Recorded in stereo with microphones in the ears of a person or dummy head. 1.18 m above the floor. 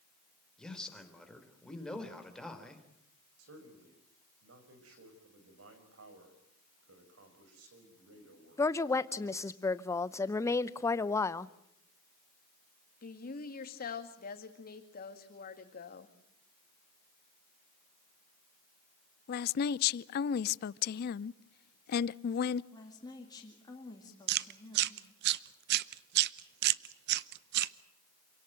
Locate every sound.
0.6 s a man speaking: 10° left (ahead or behind), 3.5 m
3.4 s a man speaking: 80° right, 5 m
8.6 s a woman speaking: 10° left (ahead or behind), 0.6 m
13.0 s a woman speaking: 40° left (ahead or behind), 2 m
19.3 s a woman speaking: 60° left (ahead or behind), 0.6 m
22.7 s a woman speaking: 15° left (ahead or behind), 2.5 m
24.3 s chewing: 55° right (ahead or behind), 0.8 m